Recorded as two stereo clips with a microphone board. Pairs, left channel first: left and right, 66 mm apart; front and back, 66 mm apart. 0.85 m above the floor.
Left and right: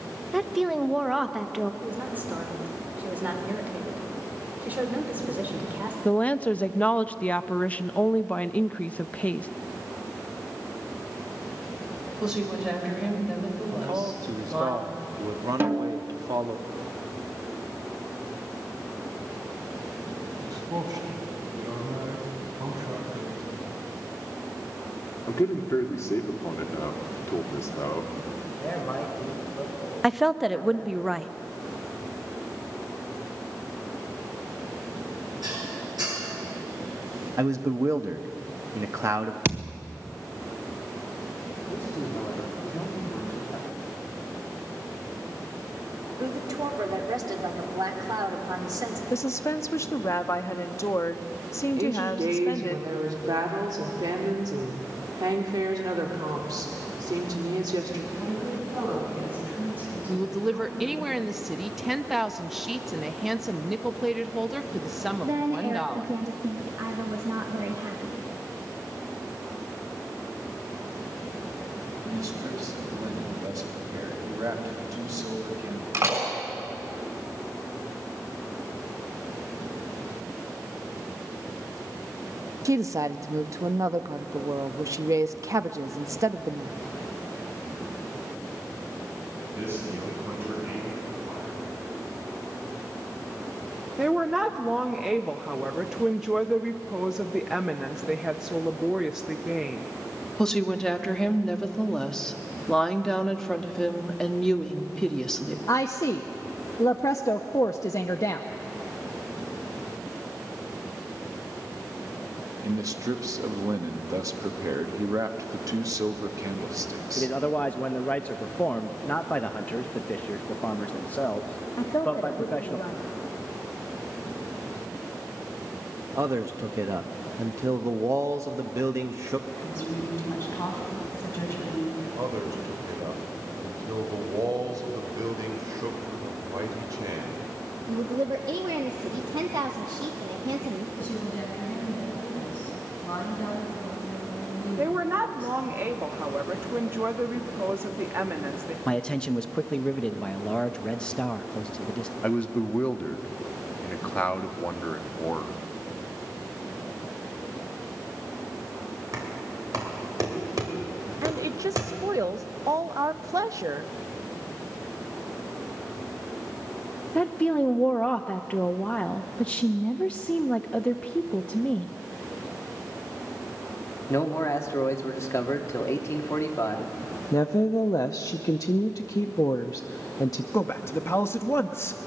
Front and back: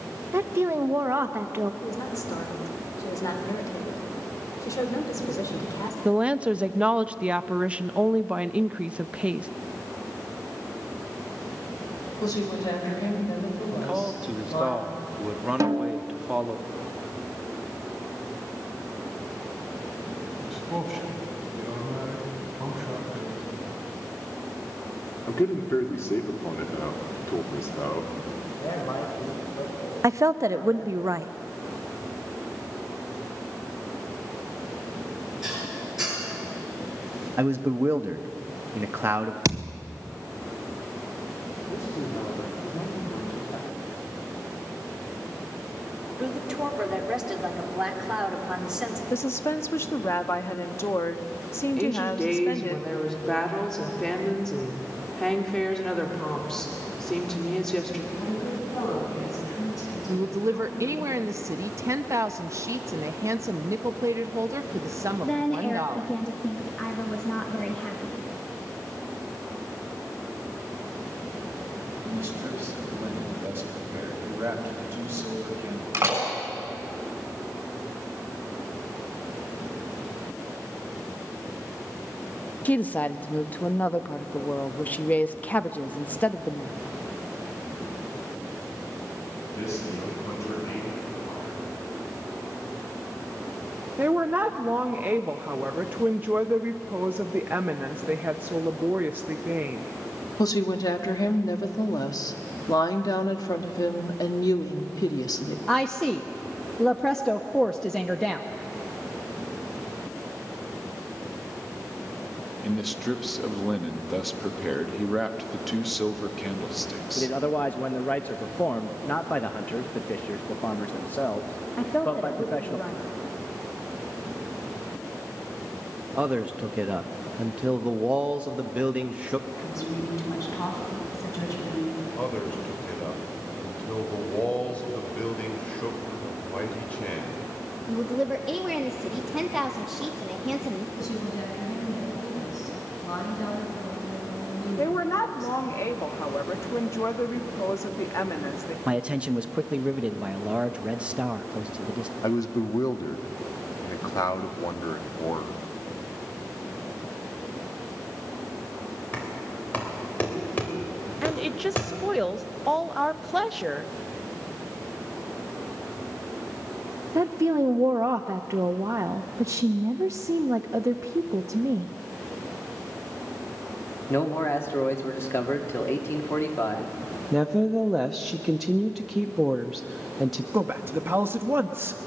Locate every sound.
0.3 s a woman speaking: 175° right, 1.0 m
1.8 s a woman speaking: 25° right, 3 m
6.0 s a woman speaking: 130° left, 0.5 m
12.2 s a woman speaking: 10° right, 4.5 m
13.7 s a man speaking: 105° right, 1.3 m
15.6 s a snare drum: 145° right, 1.0 m
20.4 s a man speaking: 95° right, 4.5 m
25.3 s a man speaking: 45° left, 1.9 m
28.6 s a man speaking: 20° left, 3.5 m
30.0 s a woman speaking: straight behind, 0.7 m
35.4 s dishes clattering: 100° right, 9 m
37.4 s a man speaking: 125° right, 0.8 m
39.5 s a thud: 145° right, 0.8 m
41.7 s a man speaking: 35° left, 2.5 m
46.2 s a woman speaking: 100° right, 2.5 m
49.1 s a woman speaking: 45° left, 0.9 m
51.8 s a woman speaking: 80° right, 1.8 m
58.1 s a woman speaking: 30° right, 9.5 m
60.1 s a woman speaking: 175° right, 0.6 m
65.2 s a woman speaking: 70° right, 1.5 m
72.0 s a man speaking: 125° right, 4 m
75.9 s a door slam: 130° right, 6 m
82.7 s a woman speaking: 60° right, 0.7 m
89.4 s a man speaking: 40° right, 9 m
94.0 s a woman speaking: 165° right, 0.8 m
100.4 s a woman speaking: 10° left, 1.3 m
105.7 s a woman speaking: 80° left, 0.8 m
112.6 s a man speaking: 90° right, 1.3 m
117.2 s a man speaking: 45° left, 0.7 m
121.8 s a woman speaking: 65° left, 1.5 m
126.2 s a man speaking: 115° right, 0.7 m
129.5 s a woman speaking: 35° left, 5.5 m
132.1 s a man speaking: 70° right, 3 m
137.9 s a woman speaking: 95° right, 1.0 m
140.9 s a woman speaking: 25° left, 6 m
144.8 s a woman speaking: 40° right, 1.4 m
148.8 s a man speaking: 140° left, 0.6 m
152.2 s a man speaking: 20° left, 1.0 m
159.1 s knocking: 65° right, 3 m
161.2 s a woman speaking: 90° right, 0.6 m
167.2 s a woman speaking: 155° left, 0.6 m
174.1 s a man speaking: 45° left, 1.9 m
177.3 s a woman speaking: 95° left, 0.7 m
180.5 s a man speaking: 135° left, 0.9 m